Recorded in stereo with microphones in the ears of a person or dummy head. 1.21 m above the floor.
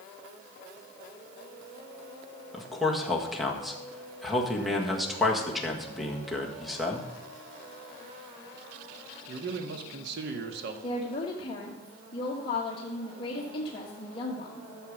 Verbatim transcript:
Of course health counts. A healthy man has twice the chance of being good, he said. You really must consider yourself. They are devoted parents. The old father taking the greatest interest in the young ones.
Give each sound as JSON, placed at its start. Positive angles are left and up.
{"t": 2.5, "sound": "a man speaking", "side_deg": 0, "distance_m": 1.6}
{"t": 9.3, "sound": "a man speaking", "side_deg": -70, "distance_m": 1.7}
{"t": 10.8, "sound": "a woman speaking", "side_deg": 35, "distance_m": 1.4}